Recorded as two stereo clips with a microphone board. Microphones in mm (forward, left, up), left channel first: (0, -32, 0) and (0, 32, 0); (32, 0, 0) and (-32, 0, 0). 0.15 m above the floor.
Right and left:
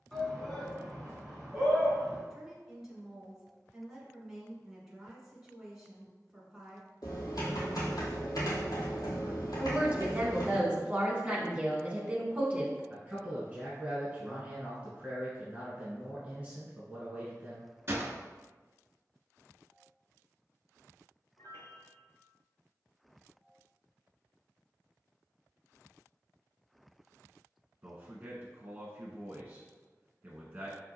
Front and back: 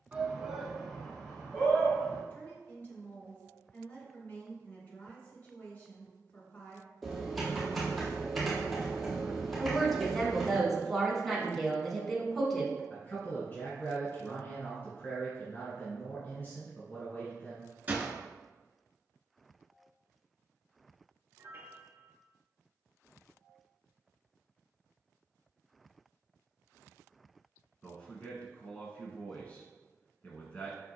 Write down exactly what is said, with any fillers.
Turn it into molds and let it remain in a dry situation for five. Her words resembled those of Florence Nightingale that have been quoted. A couple of jackrabbits run in off the prairie could not have been more innocent of what awaited them. Don't forget to call off your boys. And with that,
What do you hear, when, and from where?
0.1 s a shout: 150° right, 1.5 m; by 2.2 s 5° left, 1.9 m
2.3 s a woman speaking: 15° left, 1.8 m
7.0 s typing on a keyboard: 90° right, 1.6 m
9.6 s a woman speaking: 85° left, 1.1 m
12.9 s a man speaking: 35° left, 1.7 m
17.9 s a gunshot: 125° left, 1.0 m
21.4 s a piano: 130° right, 0.9 m
27.8 s a man speaking: 55° left, 1.5 m